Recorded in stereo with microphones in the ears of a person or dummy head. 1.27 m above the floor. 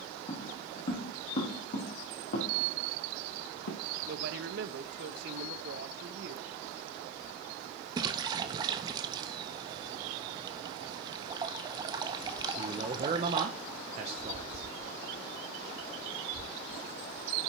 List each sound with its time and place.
0.3 s footsteps: 25° left (ahead or behind), 3.5 m; by 3.8 s 65° left (ahead or behind), 4 m
4.0 s a man speaking: 70° right (ahead or behind), 1.1 m
8.0 s a splash: 25° right (ahead or behind), 1.0 m
12.6 s a man speaking: 35° right (ahead or behind), 0.9 m